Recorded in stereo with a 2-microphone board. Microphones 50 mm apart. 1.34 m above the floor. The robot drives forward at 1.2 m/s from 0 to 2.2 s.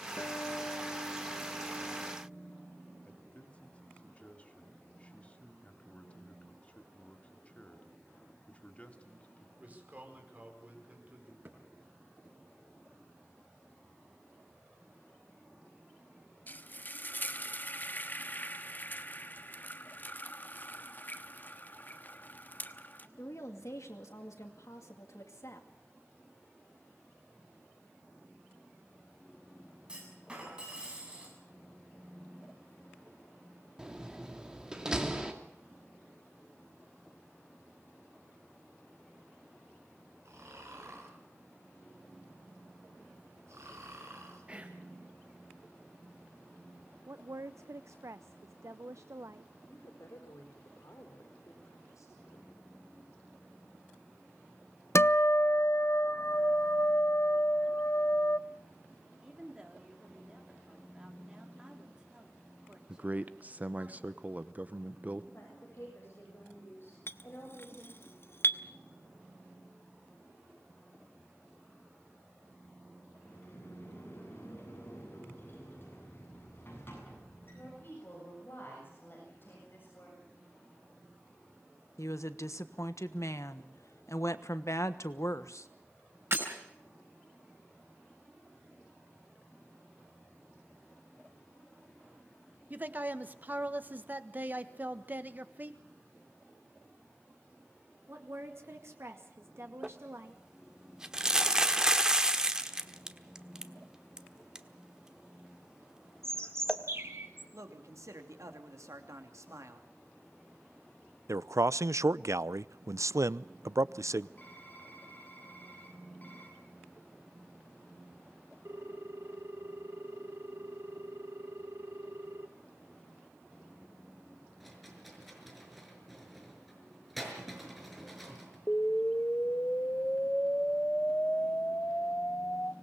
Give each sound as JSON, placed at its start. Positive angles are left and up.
{"t": 0.2, "sound": "a guitar", "side_deg": 80, "distance_m": 1.3}
{"t": 3.0, "sound": "a man speaking", "side_deg": 30, "distance_m": 3.0}
{"t": 9.6, "sound": "a man speaking", "side_deg": -35, "distance_m": 5.5}
{"t": 11.4, "sound": "a thud", "side_deg": -40, "distance_m": 5.5}
{"t": 16.5, "sound": "frying", "side_deg": 40, "distance_m": 1.1}
{"t": 23.2, "sound": "a woman speaking", "side_deg": 85, "distance_m": 2.5}
{"t": 29.9, "sound": "a clunk", "side_deg": -25, "distance_m": 8.0}
{"t": 33.8, "sound": "a door slam", "side_deg": -15, "distance_m": 2.5}
{"t": 40.2, "sound": "snoring", "side_deg": -65, "distance_m": 7.0}
{"t": 44.5, "sound": "whispering", "side_deg": -20, "distance_m": 2.5}
{"t": 47.1, "sound": "a woman speaking", "side_deg": -70, "distance_m": 0.6}
{"t": 49.7, "sound": "a woman speaking", "side_deg": 90, "distance_m": 4.0}
{"t": 55.0, "sound": "a guitar", "side_deg": 60, "distance_m": 0.6}
{"t": 59.2, "sound": "a woman speaking", "side_deg": -20, "distance_m": 4.0}
{"t": 62.9, "sound": "a man speaking", "side_deg": -35, "distance_m": 0.9}
{"t": 65.3, "sound": "a woman speaking", "side_deg": 45, "distance_m": 7.5}
{"t": 67.1, "sound": "a clink", "side_deg": 50, "distance_m": 1.0}
{"t": 73.2, "sound": "a sliding door", "side_deg": 40, "distance_m": 8.5}
{"t": 77.5, "sound": "a woman speaking", "side_deg": 40, "distance_m": 7.0}
{"t": 82.0, "sound": "a woman speaking", "side_deg": 75, "distance_m": 1.3}
{"t": 86.3, "sound": "breaking glass", "side_deg": -50, "distance_m": 6.5}
{"t": 92.7, "sound": "a man speaking", "side_deg": -35, "distance_m": 1.6}
{"t": 98.1, "sound": "a woman speaking", "side_deg": -55, "distance_m": 2.0}
{"t": 99.8, "sound": "crumpling", "side_deg": -10, "distance_m": 1.2}
{"t": 106.2, "sound": "a bird", "side_deg": -55, "distance_m": 2.5}
{"t": 107.5, "sound": "a man speaking", "side_deg": -85, "distance_m": 2.5}
{"t": 111.3, "sound": "a man speaking", "side_deg": -85, "distance_m": 0.5}
{"t": 114.4, "sound": "typing on a keyboard", "side_deg": 30, "distance_m": 5.0}
{"t": 118.7, "sound": "a ringtone", "side_deg": -65, "distance_m": 1.5}
{"t": 124.6, "sound": "a rattle", "side_deg": 0, "distance_m": 6.0}
{"t": 128.7, "sound": "an explosion", "side_deg": 45, "distance_m": 0.6}